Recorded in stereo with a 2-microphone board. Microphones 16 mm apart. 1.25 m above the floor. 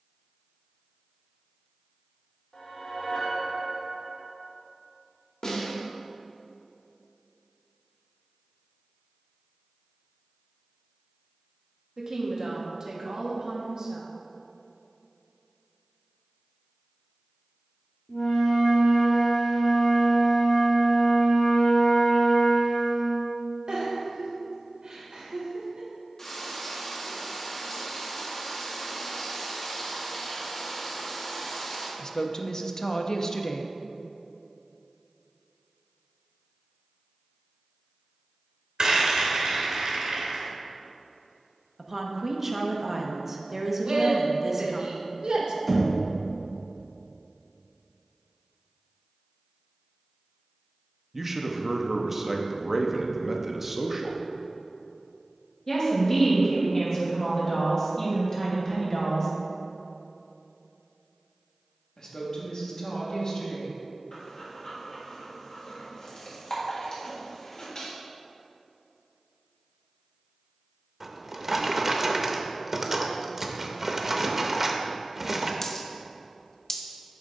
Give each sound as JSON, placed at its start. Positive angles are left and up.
{"t": 2.5, "sound": "a whoosh", "side_deg": 85, "distance_m": 1.4}
{"t": 5.4, "sound": "a snare drum", "side_deg": 55, "distance_m": 1.4}
{"t": 12.0, "sound": "a woman speaking", "side_deg": -40, "distance_m": 0.9}
{"t": 18.1, "sound": "a flute", "side_deg": 65, "distance_m": 1.7}
{"t": 23.7, "sound": "a giggle", "side_deg": -70, "distance_m": 1.6}
{"t": 26.2, "sound": "frying", "side_deg": 30, "distance_m": 1.6}
{"t": 32.0, "sound": "a woman speaking", "side_deg": 45, "distance_m": 0.5}
{"t": 38.8, "sound": "a rattle", "side_deg": -55, "distance_m": 1.7}
{"t": 41.8, "sound": "a woman speaking", "side_deg": -20, "distance_m": 0.8}
{"t": 43.8, "sound": "a woman speaking", "side_deg": -75, "distance_m": 1.2}
{"t": 45.7, "sound": "knocking", "side_deg": -5, "distance_m": 1.2}
{"t": 51.1, "sound": "a man speaking", "side_deg": -15, "distance_m": 0.6}
{"t": 55.7, "sound": "a woman speaking", "side_deg": 35, "distance_m": 2.0}
{"t": 62.0, "sound": "a woman speaking", "side_deg": 50, "distance_m": 1.5}
{"t": 64.1, "sound": "breathing", "side_deg": 45, "distance_m": 1.6}
{"t": 71.0, "sound": "a drawer", "side_deg": -20, "distance_m": 0.6}
{"t": 75.6, "sound": "a dropped coin", "side_deg": 35, "distance_m": 0.6}